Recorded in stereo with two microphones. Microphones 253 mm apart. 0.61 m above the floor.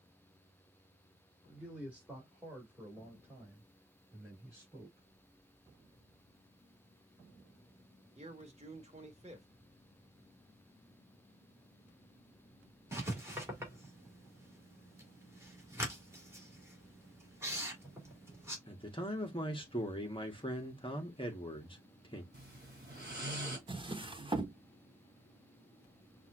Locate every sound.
1.5 s a man speaking: 5° right (ahead or behind), 1.5 m; by 5.1 s 10° right (ahead or behind), 3.5 m
8.2 s a man speaking: 25° right (ahead or behind), 1.5 m
12.9 s writing: 10° right (ahead or behind), 2 m
18.7 s a man speaking: 20° left (ahead or behind), 1.1 m
22.3 s snoring: 40° right (ahead or behind), 2 m
23.7 s a drawer: 20° right (ahead or behind), 0.7 m